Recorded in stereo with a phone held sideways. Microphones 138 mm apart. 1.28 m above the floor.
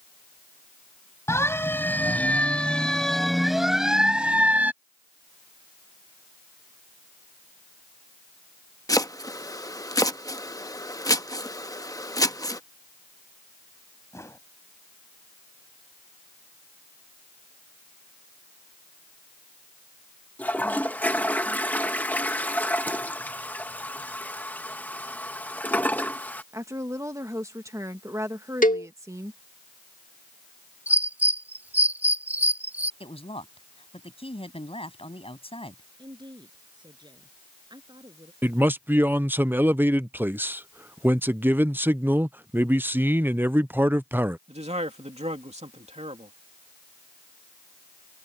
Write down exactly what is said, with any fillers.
After a little, their host returned, but rather hurriedly, it seemed. It was locked, but the key had been left on the outside. Indeed, said Jane. I thought it would have... It must be on some elevated place, whence a given signal may be seen in every part of Paris. The desire for the drug was something terrible.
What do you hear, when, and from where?
1.3 s a siren: 20° left (ahead or behind); by 4.7 s 15° right (ahead or behind)
8.9 s chopping: 25° left (ahead or behind)
14.1 s a whoosh: 20° left (ahead or behind)
20.4 s a toilet flushing: 15° left (ahead or behind)
26.5 s a woman speaking: 25° right (ahead or behind)
28.6 s a cowbell: 75° left (ahead or behind)
30.9 s a bird: 10° right (ahead or behind)
33.0 s a woman speaking: 45° left (ahead or behind)
36.0 s a woman speaking: 35° right (ahead or behind)
38.4 s a man speaking: 15° right (ahead or behind)
44.5 s a man speaking: 50° right (ahead or behind)